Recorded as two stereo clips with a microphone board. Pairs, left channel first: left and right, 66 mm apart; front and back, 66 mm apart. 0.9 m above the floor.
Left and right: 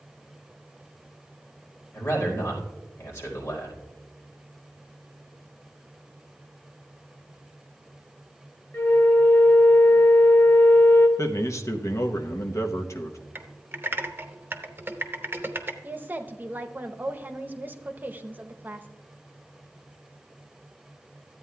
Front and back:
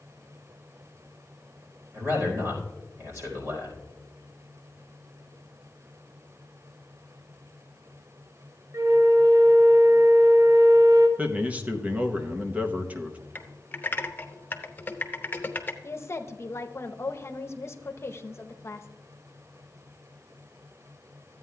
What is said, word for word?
"I'd rather not," answered the lad. Pitney, stooping over him, endeavored to... It is said to be like one of O. Henry's misquotations of the classics.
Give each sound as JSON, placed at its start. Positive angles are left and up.
{"t": 1.9, "sound": "a man speaking", "azimuth_deg": 140, "distance_m": 4.0}
{"t": 8.7, "sound": "a flute", "azimuth_deg": 145, "distance_m": 1.0}
{"t": 11.2, "sound": "a man speaking", "azimuth_deg": 115, "distance_m": 0.8}
{"t": 13.3, "sound": "typing on a keyboard", "azimuth_deg": -50, "distance_m": 0.7}
{"t": 15.8, "sound": "a woman speaking", "azimuth_deg": -35, "distance_m": 0.7}